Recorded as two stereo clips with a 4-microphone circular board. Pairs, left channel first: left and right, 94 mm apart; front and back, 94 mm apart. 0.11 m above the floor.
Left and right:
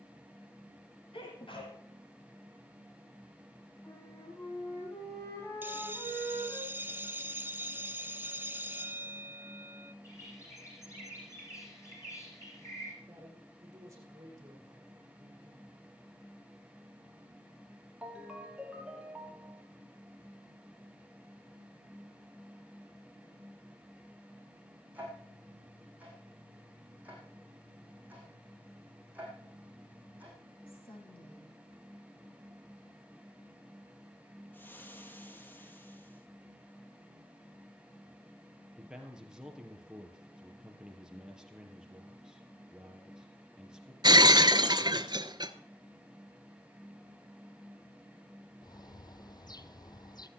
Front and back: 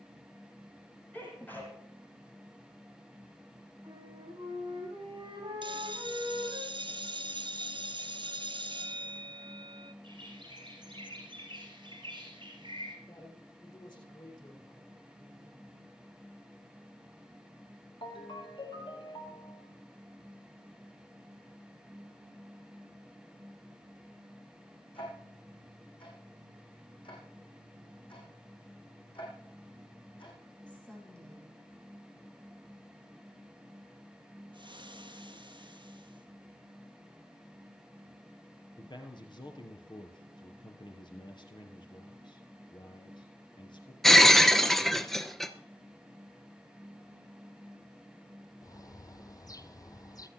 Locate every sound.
1.1 s a sneeze: 70° left, 5.5 m
3.8 s a flute: 145° left, 9 m
5.6 s a bell: 155° right, 0.9 m
10.0 s a bird: 150° left, 3 m
13.1 s a man speaking: 35° right, 6.5 m
18.0 s a ringtone: 10° right, 2 m
24.9 s ticking: 15° right, 6.5 m
30.7 s a woman speaking: 80° left, 4.5 m
34.5 s frying: 155° left, 1.9 m
38.8 s a man speaking: 10° right, 3 m
44.0 s breaking glass: 85° right, 0.8 m
48.6 s a bird: 50° left, 0.7 m